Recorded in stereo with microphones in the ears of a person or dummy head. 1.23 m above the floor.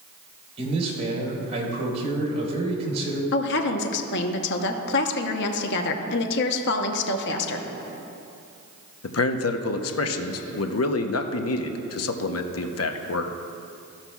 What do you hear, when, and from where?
0.6 s a man speaking: 45° right (ahead or behind), 3 m
3.3 s a woman speaking: 55° left (ahead or behind), 0.9 m
9.0 s a man speaking: 75° left (ahead or behind), 0.7 m